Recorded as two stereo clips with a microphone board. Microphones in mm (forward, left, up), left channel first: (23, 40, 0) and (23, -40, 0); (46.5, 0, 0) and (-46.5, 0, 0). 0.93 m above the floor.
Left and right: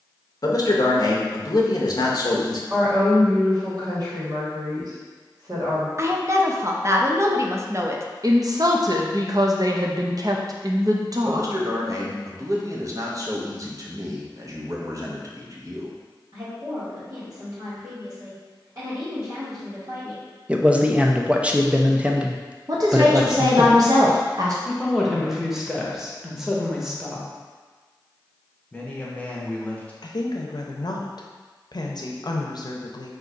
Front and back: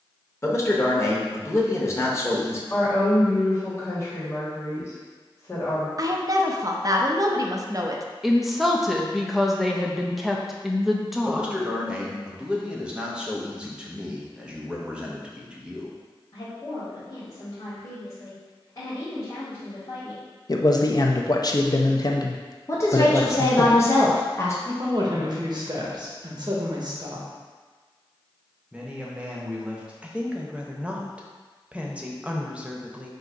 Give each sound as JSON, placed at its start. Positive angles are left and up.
{"t": 0.4, "sound": "a man speaking", "azimuth_deg": 55, "distance_m": 0.8}
{"t": 2.7, "sound": "a woman speaking", "azimuth_deg": -60, "distance_m": 1.6}
{"t": 6.0, "sound": "a woman speaking", "azimuth_deg": -135, "distance_m": 0.5}
{"t": 8.2, "sound": "a woman speaking", "azimuth_deg": -90, "distance_m": 0.5}
{"t": 11.2, "sound": "a man speaking", "azimuth_deg": -105, "distance_m": 0.8}
{"t": 16.3, "sound": "a woman speaking", "azimuth_deg": -50, "distance_m": 1.6}
{"t": 20.5, "sound": "a man speaking", "azimuth_deg": -20, "distance_m": 0.5}
{"t": 22.7, "sound": "a woman speaking", "azimuth_deg": -55, "distance_m": 0.7}
{"t": 24.6, "sound": "a woman speaking", "azimuth_deg": -175, "distance_m": 1.0}
{"t": 28.7, "sound": "a man speaking", "azimuth_deg": 125, "distance_m": 0.8}
{"t": 30.0, "sound": "a woman speaking", "azimuth_deg": 105, "distance_m": 0.6}